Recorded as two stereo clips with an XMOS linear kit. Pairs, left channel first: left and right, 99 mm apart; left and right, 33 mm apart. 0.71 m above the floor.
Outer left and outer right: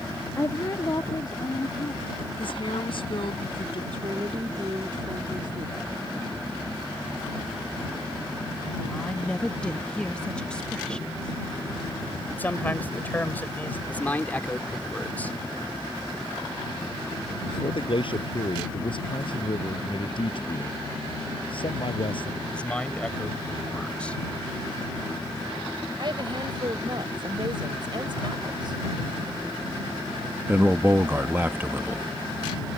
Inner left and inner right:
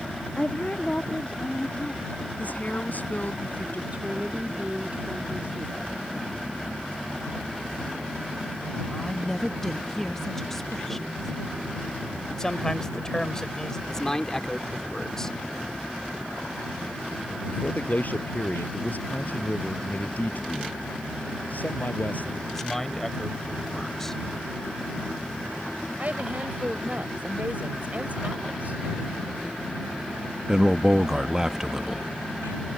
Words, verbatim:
I've heard Walker's own help. His hair was filled with the eternity dew from his feet. I never did hear such expressions. Sometimes the terms of these... His mind echoed with words. Before the glacial period, the Wisconsin River made a huge deal. Semi-west. His mind echoed with words. I have a handful of nuts and raisins and scoffers. Admiral Beauregard laughed a little.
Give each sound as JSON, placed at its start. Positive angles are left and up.
{"t": 0.4, "sound": "a woman speaking", "side_deg": 30}
{"t": 2.4, "sound": "a woman speaking", "side_deg": 60}
{"t": 3.9, "sound": "a woman speaking", "side_deg": -50}
{"t": 8.9, "sound": "a woman speaking", "side_deg": 10}
{"t": 12.4, "sound": "a man speaking", "side_deg": 20}
{"t": 13.9, "sound": "a man speaking", "side_deg": 15}
{"t": 17.4, "sound": "a man speaking", "side_deg": 60}
{"t": 22.5, "sound": "a man speaking", "side_deg": 10}
{"t": 26.0, "sound": "a woman speaking", "side_deg": -55}
{"t": 30.5, "sound": "a man speaking", "side_deg": -20}